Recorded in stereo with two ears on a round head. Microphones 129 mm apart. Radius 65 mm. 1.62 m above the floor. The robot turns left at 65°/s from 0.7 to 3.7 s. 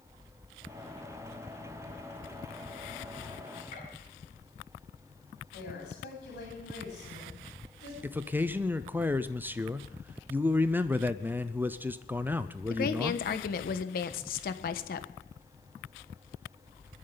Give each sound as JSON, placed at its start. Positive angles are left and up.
{"t": 3.7, "sound": "a gunshot", "side_deg": 50, "distance_m": 8.5}
{"t": 5.5, "sound": "a woman speaking", "side_deg": 80, "distance_m": 9.5}
{"t": 8.0, "sound": "a man speaking", "side_deg": -15, "distance_m": 0.5}
{"t": 12.7, "sound": "a woman speaking", "side_deg": 70, "distance_m": 1.2}